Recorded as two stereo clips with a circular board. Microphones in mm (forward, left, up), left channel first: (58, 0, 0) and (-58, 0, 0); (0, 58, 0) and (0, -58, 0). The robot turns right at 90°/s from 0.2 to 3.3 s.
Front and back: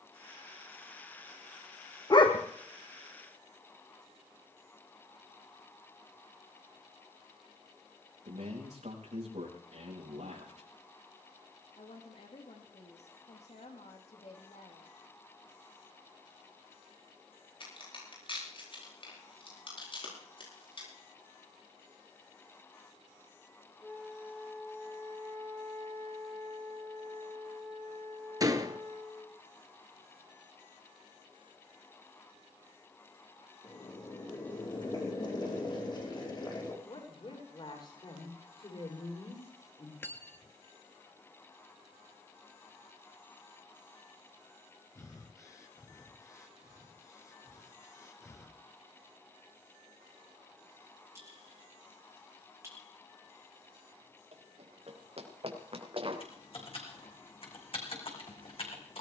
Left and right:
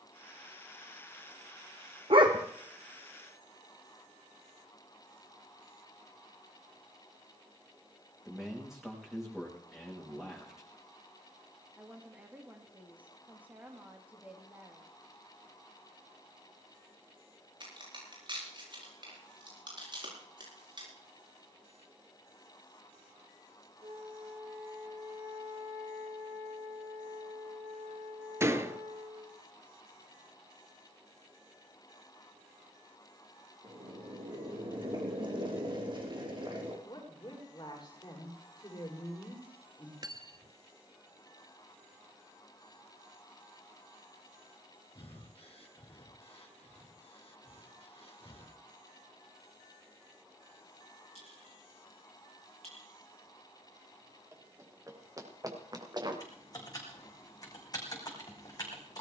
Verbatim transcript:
The man stopped his work and laughed. I welcome everyone, please, from Sarah Maud to David May. What whiplash them to their knees and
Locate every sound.
2.1 s a dog barking: 55° right, 1.9 m; by 2.5 s 25° right, 1.9 m
8.2 s a man speaking: 175° right, 5.5 m
11.8 s a woman speaking: 15° right, 5 m
17.6 s a crack: 45° right, 9.5 m
23.8 s a flute: 75° right, 3.5 m
28.4 s a door slam: 145° right, 1.2 m
33.6 s boiling: 45° right, 5.5 m
36.8 s a woman speaking: 40° left, 8.5 m
40.0 s cutlery clinking: 65° right, 1.0 m
45.0 s breathing: 60° left, 2.5 m
51.1 s a clink: 115° right, 4.5 m
54.3 s running footsteps: 155° right, 5.5 m; by 56.2 s 140° right, 3 m
56.2 s typing on a keyboard: 35° left, 4 m